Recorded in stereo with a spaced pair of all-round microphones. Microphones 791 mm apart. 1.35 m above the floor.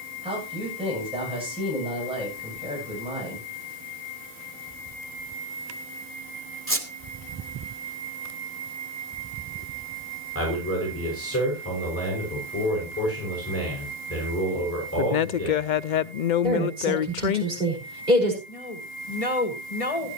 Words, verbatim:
How few things thou hast seen in thy life compared with mine. I would rather be a serf on the land of a poor and portionless man than rule over all. But Netica had had no Third, military training. It is no, no, no.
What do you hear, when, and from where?
0.2 s a man speaking: 5° right (ahead or behind), 9 m
6.7 s a squeak: 15° right (ahead or behind), 2 m
10.3 s a man speaking: 15° left (ahead or behind), 6.5 m
15.0 s a woman speaking: 70° left (ahead or behind), 0.6 m
16.4 s a woman speaking: 85° right, 6 m
18.5 s a woman speaking: 45° left (ahead or behind), 2 m